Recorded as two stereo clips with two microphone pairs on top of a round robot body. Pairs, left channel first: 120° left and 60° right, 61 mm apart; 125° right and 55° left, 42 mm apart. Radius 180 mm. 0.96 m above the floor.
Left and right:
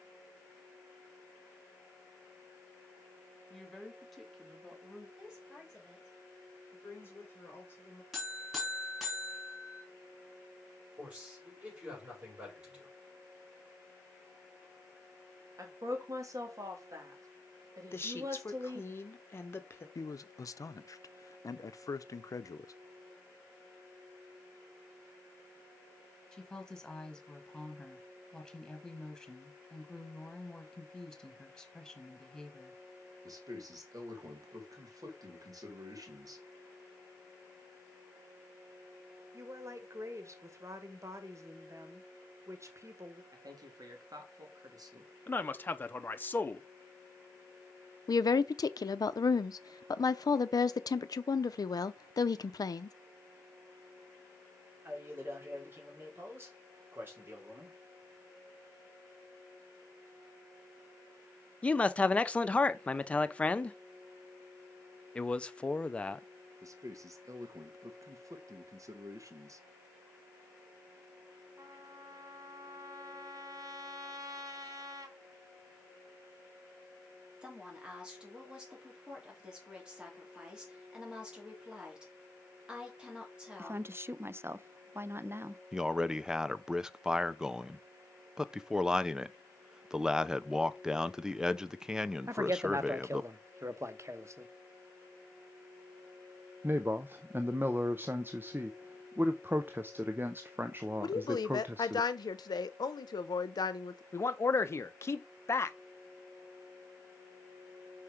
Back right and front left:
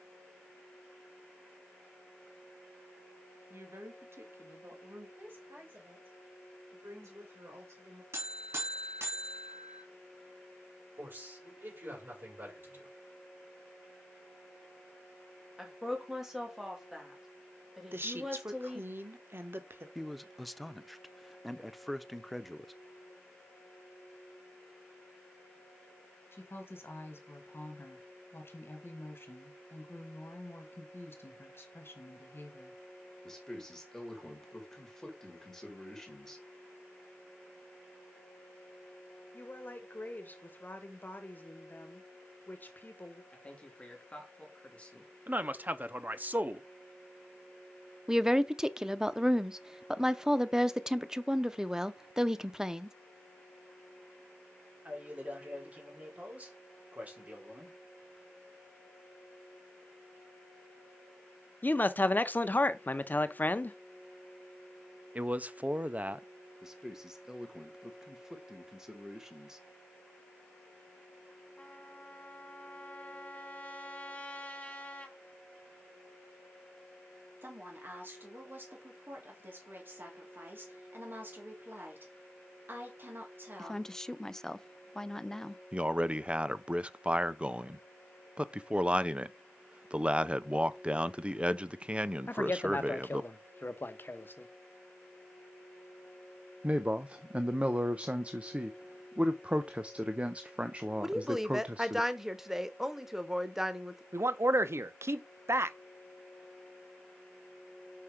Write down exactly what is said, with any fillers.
You're very particular about the roof. There's parts of it. It brings with her also the... Of course, if you have nothing better to do. I broke myself off that. The sheets were clean and the pillow. He was astonished and at first incredulous. She felt his eyes were upon her, watching every motion, and grew more and more confused in her expression and behavior. His face is eloquent of conflicting considerations. You are like graves with rotting bodies in them, which people... I thank you for your thoughtful courtesy. And I must have that on my soul. We are very particular about the rooms, but my father bears the temperature wonderfully well, though he complains. Are you the daughter of the King of Naples? Questioned the old woman. You must have an excellent heart, my metallic friend. It was for that. His face is eloquent of conflicting considerations. Someone asked what was the purport of this great sacrifice, and the master replied, I cannot tell. If I'm to shoot myself, why not now? He already had a brisk fire going, but before lighting it, the lad had walked down to the edge of the canyon I for a survey of the... He replied carelessly. Naboth and the miller of Sanssouci would have protested against French law as they protested... Would you believe it? I dined here today only to avoid dining with... We want order here. Keep back.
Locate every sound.
3.5 s a woman speaking: 30° left, 1.7 m
5.2 s a woman speaking: 25° left, 5 m
6.7 s a woman speaking: 65° left, 4 m
8.1 s a buzzer: 30° left, 2.5 m
11.0 s a man speaking: 20° left, 5 m
15.6 s a woman speaking: 25° right, 2.5 m
17.9 s a woman speaking: 70° left, 1.3 m
19.9 s a man speaking: 140° left, 0.7 m
26.3 s a woman speaking: 160° right, 1.4 m
33.2 s a man speaking: 45° right, 3 m
39.3 s a woman speaking: 80° right, 1.4 m
43.3 s a man speaking: 60° right, 2.5 m
45.3 s a man speaking: 60° left, 0.9 m
48.1 s a woman speaking: 125° left, 0.6 m
54.9 s a man speaking: straight ahead, 2.5 m
61.6 s a man speaking: 165° right, 0.7 m
65.2 s a man speaking: 45° left, 0.7 m
66.6 s a man speaking: 25° right, 1.2 m
71.6 s a trumpet: 65° right, 2 m
77.4 s a woman speaking: 15° left, 2.5 m
83.6 s a woman speaking: 45° right, 0.7 m
85.7 s a man speaking: 5° left, 0.7 m
92.3 s a man speaking: 85° right, 0.9 m
96.6 s a man speaking: 5° right, 0.6 m
101.0 s a woman speaking: 135° left, 0.6 m
104.1 s a man speaking: 70° left, 0.6 m